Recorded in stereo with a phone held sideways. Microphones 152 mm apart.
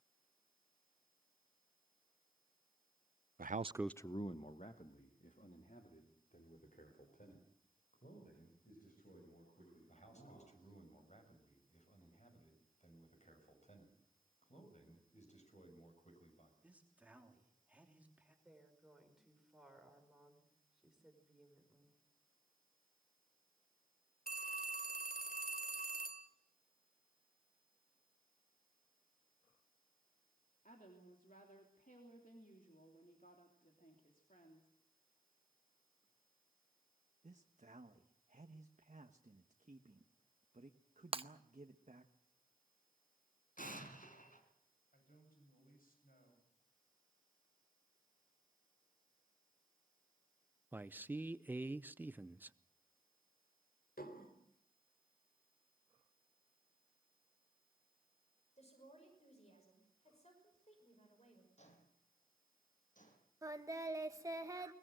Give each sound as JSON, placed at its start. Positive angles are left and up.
{"t": 3.4, "sound": "a man speaking", "side_deg": -70, "distance_m": 0.5}
{"t": 9.9, "sound": "a man speaking", "side_deg": 50, "distance_m": 6.5}
{"t": 16.6, "sound": "a man speaking", "side_deg": -10, "distance_m": 3.0}
{"t": 18.4, "sound": "a woman speaking", "side_deg": -5, "distance_m": 5.0}
{"t": 24.3, "sound": "a phone ringing", "side_deg": 70, "distance_m": 2.5}
{"t": 30.6, "sound": "a woman speaking", "side_deg": 60, "distance_m": 3.0}
{"t": 37.2, "sound": "a man speaking", "side_deg": -50, "distance_m": 1.1}
{"t": 41.1, "sound": "breaking glass", "side_deg": -40, "distance_m": 0.7}
{"t": 43.6, "sound": "an explosion", "side_deg": 65, "distance_m": 3.5}
{"t": 44.9, "sound": "a man speaking", "side_deg": 70, "distance_m": 8.0}
{"t": 50.7, "sound": "a man speaking", "side_deg": -15, "distance_m": 0.6}
{"t": 54.0, "sound": "dishes clattering", "side_deg": 85, "distance_m": 3.5}
{"t": 58.6, "sound": "a woman speaking", "side_deg": 45, "distance_m": 6.0}
{"t": 61.6, "sound": "footsteps", "side_deg": 50, "distance_m": 3.5}
{"t": 63.4, "sound": "singing", "side_deg": -20, "distance_m": 1.5}